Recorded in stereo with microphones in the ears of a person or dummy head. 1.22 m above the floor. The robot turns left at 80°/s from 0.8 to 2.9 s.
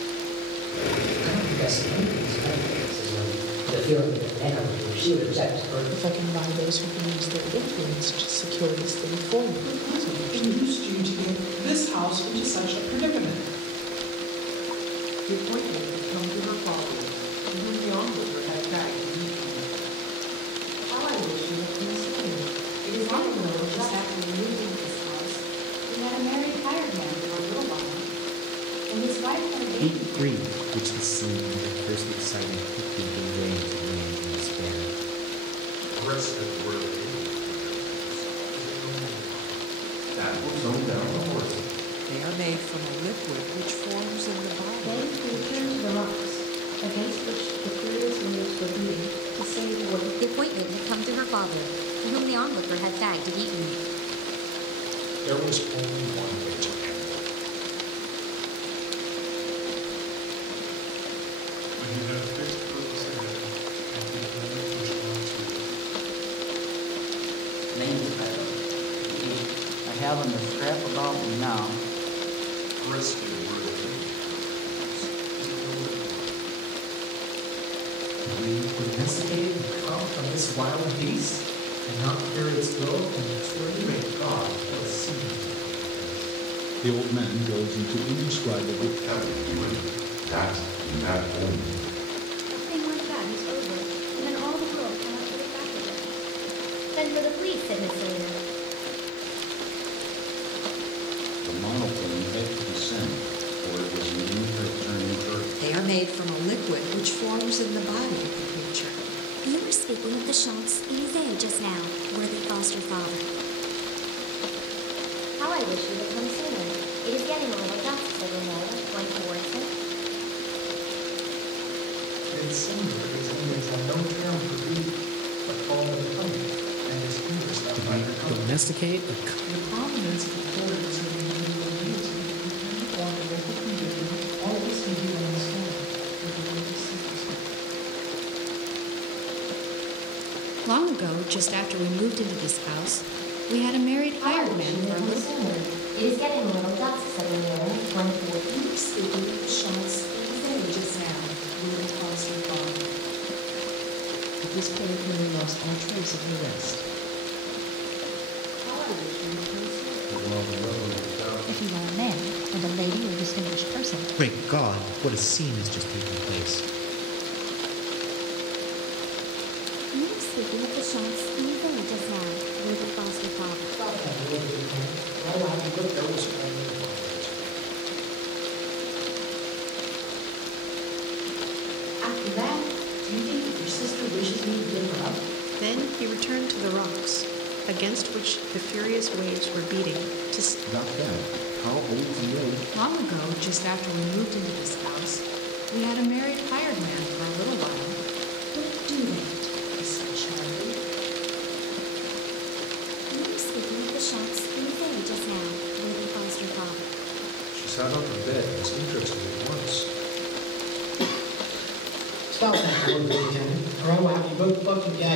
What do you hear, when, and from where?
1.2 s a man speaking: 35° right (ahead or behind), 4.5 m; by 5.8 s 10° right (ahead or behind), 4.5 m
5.9 s a woman speaking: 25° right (ahead or behind), 1.7 m
9.6 s a woman speaking: 30° right (ahead or behind), 3.5 m
15.3 s a woman speaking: 60° left (ahead or behind), 1.8 m
20.9 s a woman speaking: 15° left (ahead or behind), 5 m
23.1 s a woman speaking: 20° right (ahead or behind), 4 m
29.8 s a man speaking: 40° right (ahead or behind), 0.9 m
35.9 s a man speaking: 80° left, 3 m
40.2 s a man speaking: 25° right (ahead or behind), 3 m
42.1 s a woman speaking: 40° right (ahead or behind), 0.5 m
44.9 s a woman speaking: 25° left (ahead or behind), 1.2 m
50.2 s a woman speaking: 70° right (ahead or behind), 0.8 m
55.2 s a man speaking: 50° right (ahead or behind), 2 m
61.8 s a man speaking: 80° right, 2.5 m
67.7 s a man speaking: 55° left (ahead or behind), 2.5 m
69.8 s a man speaking: 15° left (ahead or behind), 1.2 m
72.8 s a man speaking: 60° right (ahead or behind), 2.5 m
78.2 s a man speaking: 10° left (ahead or behind), 5 m
83.8 s a man speaking: 50° left (ahead or behind), 3 m
86.8 s a man speaking: centre (ahead or behind), 1.1 m
89.0 s a man speaking: 20° left (ahead or behind), 7.5 m
92.5 s a woman speaking: 10° right (ahead or behind), 1.0 m
97.0 s a woman speaking: 35° left (ahead or behind), 1.3 m
101.4 s a man speaking: 30° left (ahead or behind), 1.6 m
105.6 s a woman speaking: 75° left (ahead or behind), 1.3 m
109.4 s a woman speaking: 65° right (ahead or behind), 0.8 m
115.4 s a woman speaking: 10° right (ahead or behind), 1.8 m
122.3 s a man speaking: 70° right (ahead or behind), 2.5 m
127.8 s a man speaking: 40° right (ahead or behind), 0.6 m
129.5 s a woman speaking: centre (ahead or behind), 2.5 m
134.4 s a woman speaking: 20° right (ahead or behind), 5 m
140.7 s a woman speaking: 35° right (ahead or behind), 0.7 m
144.2 s a woman speaking: 15° left (ahead or behind), 7.5 m
148.4 s a woman speaking: 55° left (ahead or behind), 3 m
154.4 s a woman speaking: 55° left (ahead or behind), 1.0 m
158.7 s a woman speaking: 50° right (ahead or behind), 1.4 m
160.1 s a man speaking: 35° left (ahead or behind), 5 m
161.5 s a woman speaking: 20° right (ahead or behind), 0.6 m
164.2 s a man speaking: 45° left (ahead or behind), 0.7 m
169.9 s a woman speaking: 65° right (ahead or behind), 0.5 m
173.7 s a man speaking: 10° left (ahead or behind), 5.5 m
175.9 s a man speaking: 45° right (ahead or behind), 2.5 m
182.0 s a woman speaking: centre (ahead or behind), 5 m
185.6 s a woman speaking: 50° right (ahead or behind), 0.8 m
190.7 s a man speaking: 65° right (ahead or behind), 0.9 m
192.7 s a woman speaking: 75° left (ahead or behind), 1.1 m
198.5 s a woman speaking: 35° right (ahead or behind), 1.6 m
203.1 s a woman speaking: 60° left (ahead or behind), 0.9 m
207.5 s a man speaking: 55° left (ahead or behind), 1.3 m
211.0 s a cough: 25° left (ahead or behind), 1.0 m
212.3 s a man speaking: 40° left (ahead or behind), 5.5 m